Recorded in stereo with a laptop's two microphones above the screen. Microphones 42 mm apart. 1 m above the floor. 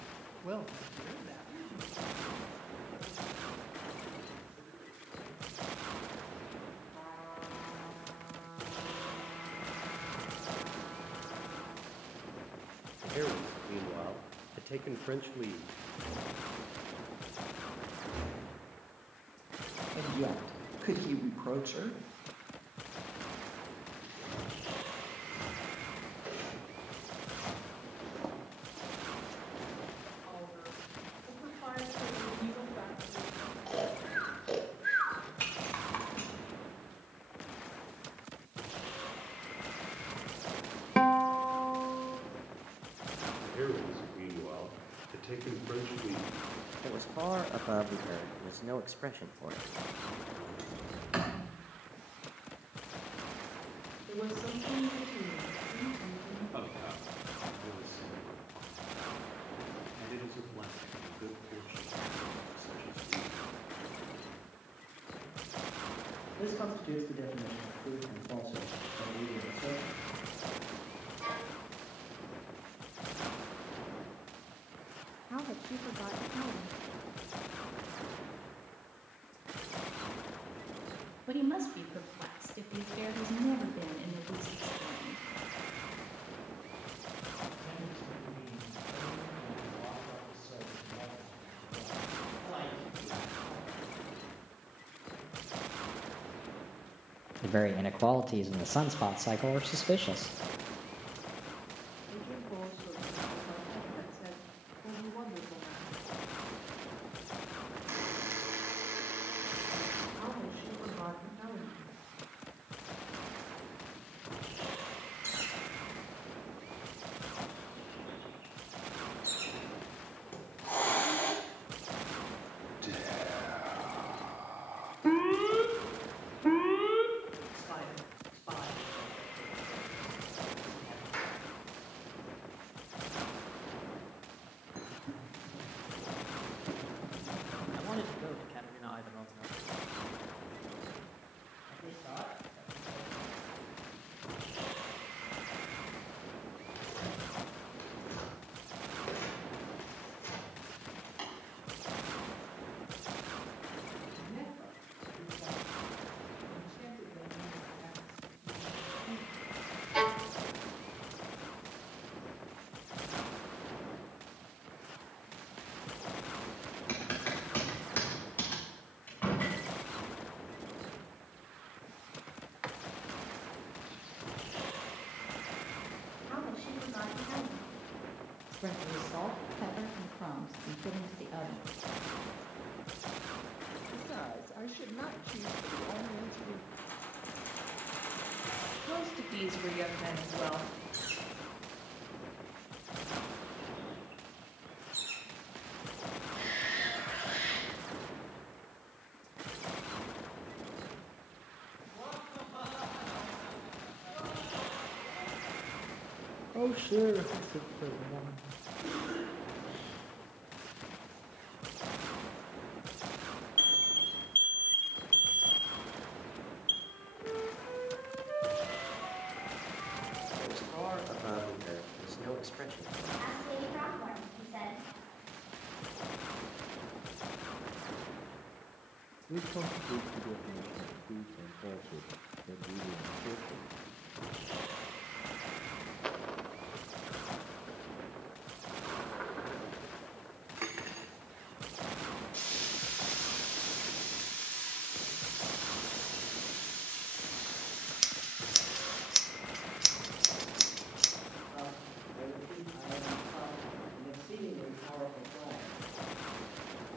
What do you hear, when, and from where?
0.4 s a woman speaking: 30° right (ahead or behind), 1.1 m
6.9 s a trumpet: 20° left (ahead or behind), 2.5 m
13.0 s a man speaking: 60° right (ahead or behind), 0.9 m
16.0 s knocking: 30° right (ahead or behind), 8 m
19.9 s a woman speaking: 60° right (ahead or behind), 1.4 m
24.0 s tearing paper: 45° right (ahead or behind), 6.5 m
28.0 s a zipper: centre (ahead or behind), 2.5 m
30.2 s a woman speaking: 15° left (ahead or behind), 6 m
33.7 s snoring: 15° left (ahead or behind), 1.3 m
35.4 s a rattle: 50° left (ahead or behind), 2 m
41.0 s a guitar: 20° left (ahead or behind), 0.9 m
43.4 s a man speaking: 35° right (ahead or behind), 3 m
46.8 s a man speaking: 70° right (ahead or behind), 0.5 m
50.3 s a sliding door: 30° right (ahead or behind), 2.5 m
54.1 s a woman speaking: 25° right (ahead or behind), 3 m
56.5 s a man speaking: 75° right (ahead or behind), 3 m
63.1 s a finger snap: 15° left (ahead or behind), 0.7 m
66.4 s a man speaking: 55° left (ahead or behind), 1.9 m
71.2 s a violin: 40° right (ahead or behind), 8 m
75.3 s a woman speaking: 5° left (ahead or behind), 0.7 m
81.3 s a woman speaking: 65° right (ahead or behind), 2 m
87.5 s a man speaking: 25° left (ahead or behind), 4 m
92.4 s a man speaking: centre (ahead or behind), 6.5 m
97.4 s a man speaking: 5° left (ahead or behind), 0.5 m
102.1 s a woman speaking: 75° left (ahead or behind), 2.5 m
107.9 s a buzzer: 75° right (ahead or behind), 0.8 m
110.2 s a woman speaking: 60° right (ahead or behind), 3.5 m
115.2 s a bird: 85° right, 2 m
120.3 s a hiss: 50° left (ahead or behind), 1.9 m
122.8 s whispering: 55° right (ahead or behind), 1.6 m
125.0 s an alarm: 10° left (ahead or behind), 1.4 m
127.5 s a man speaking: 50° left (ahead or behind), 3.5 m
131.1 s a clap: 35° left (ahead or behind), 3.5 m
134.8 s a thud: 80° right, 3 m
137.8 s a man speaking: centre (ahead or behind), 1.1 m
141.7 s a man speaking: 20° right (ahead or behind), 4 m
146.8 s tearing paper: 65° left (ahead or behind), 2 m
151.2 s tapping: 30° left (ahead or behind), 8 m
154.1 s a woman speaking: 10° right (ahead or behind), 9.5 m
159.9 s a violin: 15° right (ahead or behind), 0.7 m
166.9 s typing on a keyboard: 60° left (ahead or behind), 3.5 m
169.1 s a door slam: 45° left (ahead or behind), 7 m
172.3 s a sliding door: 25° right (ahead or behind), 1.2 m
176.3 s a woman speaking: 30° left (ahead or behind), 4.5 m
178.5 s a woman speaking: 5° right (ahead or behind), 1.1 m
183.9 s a woman speaking: 55° left (ahead or behind), 1.0 m
186.7 s keys jangling: 50° left (ahead or behind), 0.8 m
188.9 s a woman speaking: 5° right (ahead or behind), 2.5 m
190.9 s a bird: 75° right (ahead or behind), 1.8 m
196.3 s a shout: 40° left (ahead or behind), 2.5 m
201.9 s laughter: 20° left (ahead or behind), 6 m
206.5 s a man speaking: 45° right (ahead or behind), 1.3 m
208.8 s a cough: centre (ahead or behind), 4.5 m
213.6 s an alarm: 60° left (ahead or behind), 0.7 m
216.8 s a flute: 35° left (ahead or behind), 2.5 m
220.4 s a man speaking: 5° left (ahead or behind), 2.5 m
223.2 s a woman speaking: 40° right (ahead or behind), 7 m
229.3 s a man speaking: 50° left (ahead or behind), 0.8 m
236.0 s a dropped coin: 20° left (ahead or behind), 0.8 m
240.6 s cutlery clinking: 80° right, 0.8 m
242.3 s frying: 40° left (ahead or behind), 3 m
248.0 s scissors: 10° right (ahead or behind), 0.5 m
251.5 s a man speaking: 20° right (ahead or behind), 9.5 m